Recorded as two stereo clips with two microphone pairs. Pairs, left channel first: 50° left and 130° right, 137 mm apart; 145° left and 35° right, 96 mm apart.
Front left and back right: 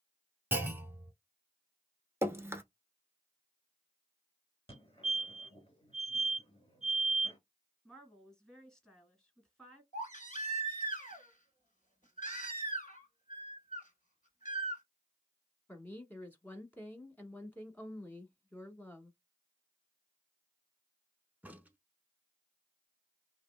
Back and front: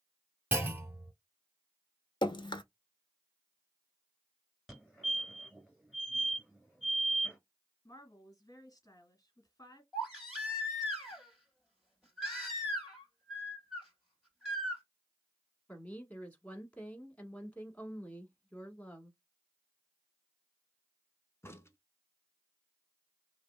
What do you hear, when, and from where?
0.5 s a clunk: 75° right, 1.1 m
2.2 s dripping: 160° left, 0.6 m
4.7 s a fire alarm: 55° left, 3 m
7.8 s a woman speaking: 130° left, 2 m
9.9 s a baby crying: 55° left, 2.5 m
15.7 s a woman speaking: 100° left, 1.2 m
21.4 s a crack: 160° left, 0.7 m